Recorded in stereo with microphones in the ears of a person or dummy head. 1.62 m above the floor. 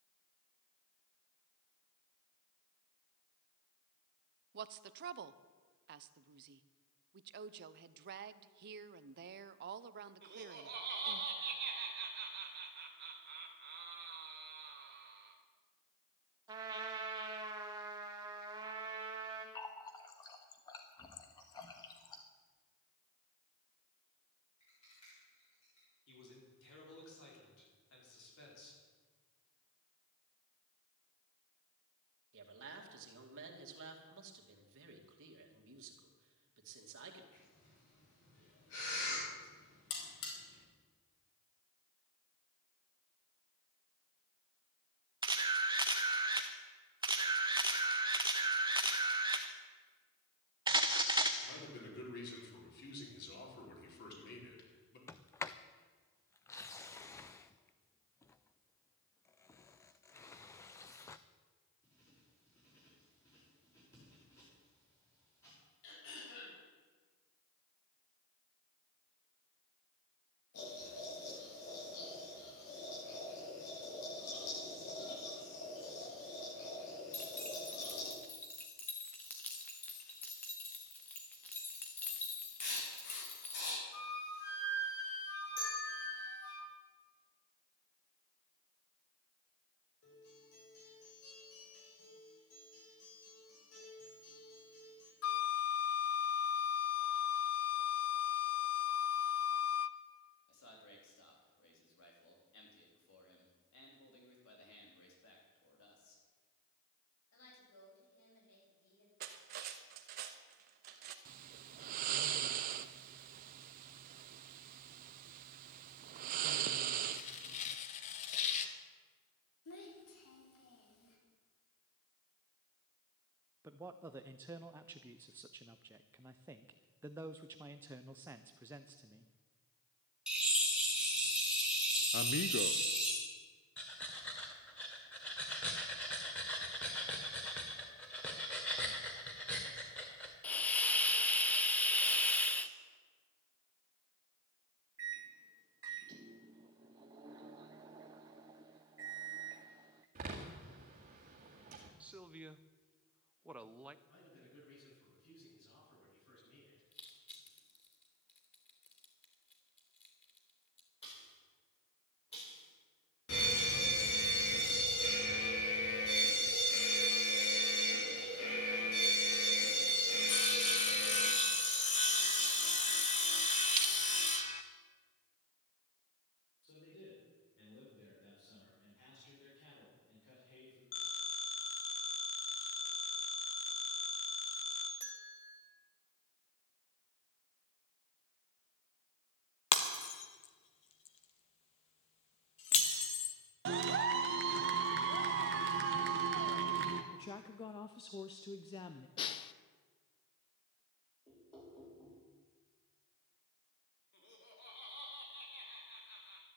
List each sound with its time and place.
4.5 s a woman speaking: 55° right (ahead or behind), 0.7 m
10.2 s laughter: 55° right (ahead or behind), 2 m
16.5 s a trumpet: 20° right (ahead or behind), 2 m
19.6 s a running tap: 20° left (ahead or behind), 1.5 m
24.6 s a rattle: 35° left (ahead or behind), 6.5 m
26.1 s a man speaking: 85° left, 5.5 m
32.3 s a man speaking: 75° right (ahead or behind), 2.5 m
37.3 s breathing: 85° left, 8.5 m
39.9 s a buzzer: 80° left, 4.5 m
45.2 s a camera shutter: 20° right (ahead or behind), 0.9 m
51.4 s a man speaking: 55° left (ahead or behind), 4.5 m
55.1 s a sliding door: 15° left (ahead or behind), 0.5 m
61.8 s writing: 20° left (ahead or behind), 6 m
65.8 s throat clearing: 65° left (ahead or behind), 6 m
70.5 s boiling: 80° left, 9 m
77.1 s keys jangling: 10° left (ahead or behind), 1.7 m
82.6 s writing: 55° left (ahead or behind), 3.5 m
83.9 s a flute: 55° left (ahead or behind), 6 m
85.6 s a bell: 65° left (ahead or behind), 7.5 m
90.0 s a guitar: 85° left, 6 m
95.2 s a flute: 75° left (ahead or behind), 0.6 m
100.5 s a man speaking: 75° left (ahead or behind), 4 m
107.3 s a woman speaking: 85° left, 8.5 m
109.2 s cutlery clinking: 45° right (ahead or behind), 1.1 m
111.2 s snoring: 45° right (ahead or behind), 0.6 m
117.1 s tearing paper: 35° left (ahead or behind), 1.2 m
119.7 s a child speaking: 85° left, 4 m
123.6 s a man speaking: 10° right (ahead or behind), 0.6 m
130.3 s a drill: centre (ahead or behind), 2.5 m
132.1 s a man speaking: 65° left (ahead or behind), 0.6 m
133.8 s breathing: 5° left (ahead or behind), 2 m
140.4 s a hiss: 5° left (ahead or behind), 0.5 m
145.0 s a microwave: 10° right (ahead or behind), 0.5 m
150.2 s a door slam: 35° right (ahead or behind), 2 m
152.0 s a man speaking: 10° right (ahead or behind), 0.6 m
154.1 s a man speaking: 75° left (ahead or behind), 9 m
156.9 s crushing: 5° left (ahead or behind), 2.5 m
161.0 s a pop: 30° left (ahead or behind), 4.5 m
163.3 s a fire alarm: 80° left, 5.5 m
170.3 s sawing: 35° left (ahead or behind), 0.6 m
173.8 s crushing: 60° right (ahead or behind), 3 m
176.6 s a man speaking: 70° left (ahead or behind), 4.5 m
180.9 s a phone ringing: 40° left (ahead or behind), 0.9 m
185.0 s a bell: 10° left (ahead or behind), 3 m
189.7 s breaking glass: 35° left (ahead or behind), 1.1 m
193.7 s a clap: 50° right (ahead or behind), 1.0 m
197.1 s a woman speaking: 25° left (ahead or behind), 0.5 m
199.2 s a snare drum: 25° left (ahead or behind), 0.7 m
201.3 s knocking: 10° left (ahead or behind), 3.5 m
204.1 s laughter: 60° left (ahead or behind), 3 m